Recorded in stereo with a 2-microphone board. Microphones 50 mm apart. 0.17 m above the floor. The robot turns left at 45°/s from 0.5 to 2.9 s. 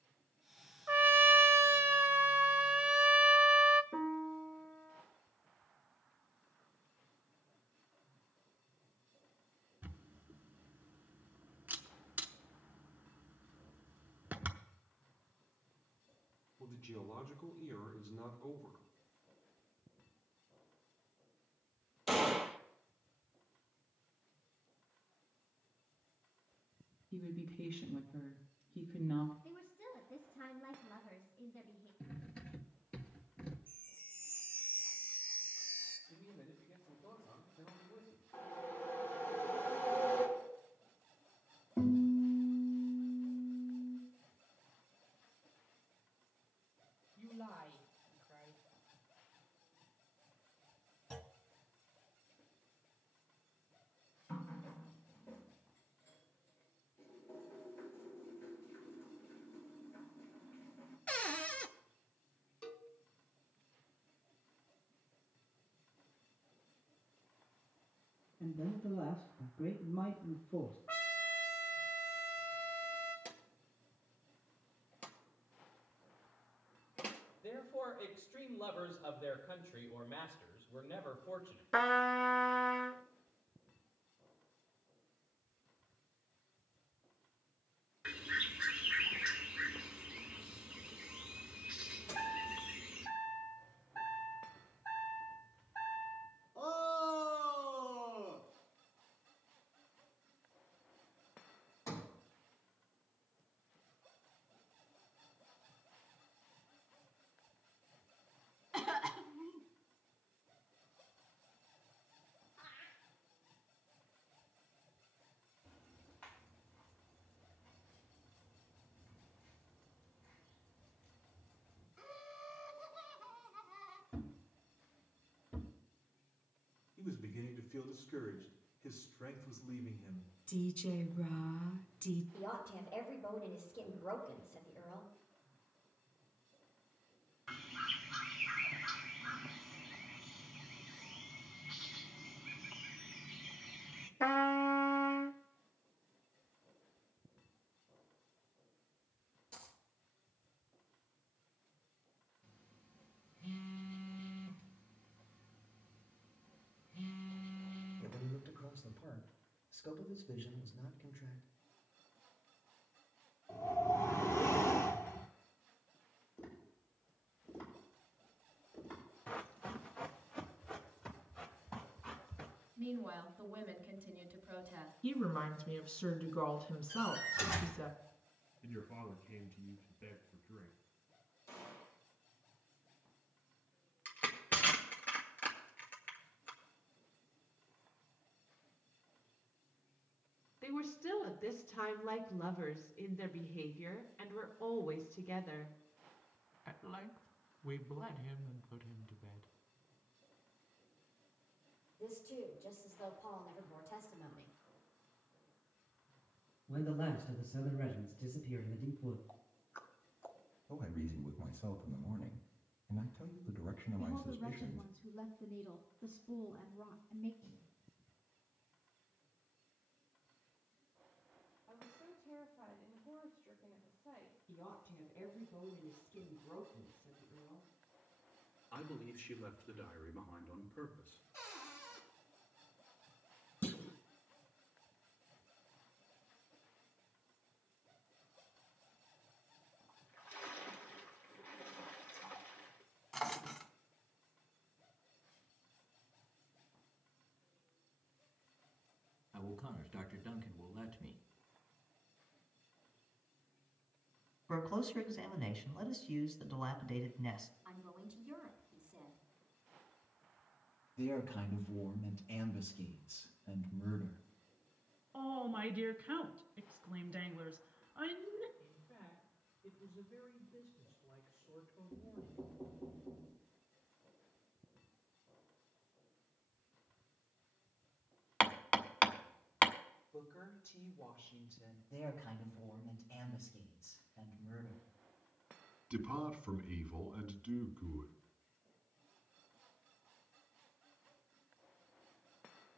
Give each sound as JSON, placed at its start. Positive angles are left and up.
{"t": 0.9, "sound": "a trumpet", "azimuth_deg": -60, "distance_m": 0.6}
{"t": 3.9, "sound": "a piano", "side_deg": 40, "distance_m": 1.3}
{"t": 9.8, "sound": "a camera shutter", "side_deg": -35, "distance_m": 0.8}
{"t": 16.6, "sound": "a man speaking", "side_deg": 60, "distance_m": 6.5}
{"t": 22.1, "sound": "a gunshot", "side_deg": 5, "distance_m": 1.3}
{"t": 27.1, "sound": "a woman speaking", "side_deg": 30, "distance_m": 2.5}
{"t": 29.4, "sound": "a woman speaking", "side_deg": 45, "distance_m": 2.0}
{"t": 32.0, "sound": "cutlery clinking", "side_deg": 25, "distance_m": 1.5}
{"t": 33.7, "sound": "a chime", "side_deg": 45, "distance_m": 3.0}
{"t": 36.1, "sound": "a man speaking", "side_deg": 65, "distance_m": 5.5}
{"t": 38.3, "sound": "a whoosh", "side_deg": 60, "distance_m": 6.0}
{"t": 41.8, "sound": "a guitar", "side_deg": 40, "distance_m": 6.5}
{"t": 47.2, "sound": "a woman speaking", "side_deg": 35, "distance_m": 3.5}
{"t": 51.1, "sound": "a clunk", "side_deg": 15, "distance_m": 1.1}
{"t": 54.3, "sound": "a running tap", "side_deg": 60, "distance_m": 2.5}
{"t": 61.1, "sound": "a cupboard door", "side_deg": 30, "distance_m": 0.7}
{"t": 62.6, "sound": "a cowbell", "side_deg": 25, "distance_m": 1.4}
{"t": 68.4, "sound": "a man speaking", "side_deg": 35, "distance_m": 3.0}
{"t": 70.9, "sound": "a trumpet", "side_deg": 65, "distance_m": 4.5}
{"t": 73.2, "sound": "a drawer", "side_deg": 30, "distance_m": 2.0}
{"t": 77.4, "sound": "a man speaking", "side_deg": 70, "distance_m": 5.0}
{"t": 81.7, "sound": "a trumpet", "side_deg": 10, "distance_m": 0.6}
{"t": 88.0, "sound": "a bird", "side_deg": -10, "distance_m": 2.0}
{"t": 92.1, "sound": "a chime", "side_deg": 65, "distance_m": 7.5}
{"t": 96.5, "sound": "a shout", "side_deg": 50, "distance_m": 2.5}
{"t": 101.9, "sound": "a sliding door", "side_deg": 90, "distance_m": 7.0}
{"t": 108.7, "sound": "a cough", "side_deg": -10, "distance_m": 1.4}
{"t": 112.6, "sound": "laughter", "side_deg": 65, "distance_m": 3.5}
{"t": 115.6, "sound": "ticking", "side_deg": 40, "distance_m": 6.5}
{"t": 122.0, "sound": "laughter", "side_deg": -5, "distance_m": 1.5}
{"t": 124.1, "sound": "a thud", "side_deg": 25, "distance_m": 3.0}
{"t": 127.0, "sound": "a man speaking", "side_deg": 70, "distance_m": 5.5}
{"t": 130.5, "sound": "a woman speaking", "side_deg": 25, "distance_m": 1.3}
{"t": 132.3, "sound": "a woman speaking", "side_deg": 60, "distance_m": 5.0}
{"t": 137.5, "sound": "a bird", "side_deg": 0, "distance_m": 1.1}
{"t": 144.2, "sound": "a trumpet", "side_deg": 80, "distance_m": 0.6}
{"t": 149.5, "sound": "a dropped coin", "side_deg": 25, "distance_m": 1.4}
{"t": 152.4, "sound": "a phone buzzing", "side_deg": 35, "distance_m": 2.5}
{"t": 158.0, "sound": "a man speaking", "side_deg": 55, "distance_m": 3.5}
{"t": 163.5, "sound": "a whoosh", "side_deg": 65, "distance_m": 0.9}
{"t": 166.4, "sound": "tapping", "side_deg": 40, "distance_m": 8.0}
{"t": 169.3, "sound": "running footsteps", "side_deg": 30, "distance_m": 1.3}
{"t": 172.8, "sound": "a woman speaking", "side_deg": -30, "distance_m": 2.0}
{"t": 175.0, "sound": "a woman speaking", "side_deg": 30, "distance_m": 1.9}
{"t": 176.9, "sound": "a door slam", "side_deg": 70, "distance_m": 7.0}
{"t": 178.6, "sound": "a man speaking", "side_deg": 45, "distance_m": 2.5}
{"t": 181.5, "sound": "a gunshot", "side_deg": 75, "distance_m": 3.0}
{"t": 184.1, "sound": "crushing", "side_deg": 40, "distance_m": 2.0}
{"t": 190.6, "sound": "a woman speaking", "side_deg": 65, "distance_m": 2.5}
{"t": 196.7, "sound": "a woman speaking", "side_deg": 20, "distance_m": 1.0}
{"t": 202.0, "sound": "a woman speaking", "side_deg": 75, "distance_m": 6.5}
{"t": 206.7, "sound": "a man speaking", "side_deg": 50, "distance_m": 3.0}
{"t": 209.3, "sound": "ticking", "side_deg": 45, "distance_m": 0.9}
{"t": 210.7, "sound": "a man speaking", "side_deg": 65, "distance_m": 5.5}
{"t": 214.0, "sound": "a woman speaking", "side_deg": 40, "distance_m": 1.4}
{"t": 217.4, "sound": "a snare drum", "side_deg": 75, "distance_m": 5.0}
{"t": 221.7, "sound": "a woman speaking", "side_deg": 65, "distance_m": 5.5}
{"t": 224.5, "sound": "a woman speaking", "side_deg": 55, "distance_m": 5.0}
{"t": 228.7, "sound": "a man speaking", "side_deg": 40, "distance_m": 3.0}
{"t": 231.3, "sound": "a cupboard door", "side_deg": 65, "distance_m": 8.5}
{"t": 233.6, "sound": "a clunk", "side_deg": 40, "distance_m": 1.0}
{"t": 239.9, "sound": "a splash", "side_deg": 55, "distance_m": 2.0}
{"t": 243.1, "sound": "a drawer", "side_deg": 10, "distance_m": 0.7}
{"t": 249.3, "sound": "a man speaking", "side_deg": -15, "distance_m": 1.4}
{"t": 254.5, "sound": "a man speaking", "side_deg": 15, "distance_m": 1.8}
{"t": 257.6, "sound": "a woman speaking", "side_deg": -25, "distance_m": 1.9}
{"t": 261.0, "sound": "a man speaking", "side_deg": 65, "distance_m": 3.0}
{"t": 265.1, "sound": "a woman speaking", "side_deg": -25, "distance_m": 1.1}
{"t": 268.6, "sound": "a man speaking", "side_deg": 80, "distance_m": 7.5}
{"t": 271.9, "sound": "knocking", "side_deg": 50, "distance_m": 4.5}
{"t": 278.4, "sound": "hammering", "side_deg": 30, "distance_m": 0.7}
{"t": 280.1, "sound": "a woman speaking", "side_deg": 60, "distance_m": 4.5}
{"t": 281.9, "sound": "a man speaking", "side_deg": 70, "distance_m": 6.5}
{"t": 285.9, "sound": "a man speaking", "side_deg": -25, "distance_m": 1.8}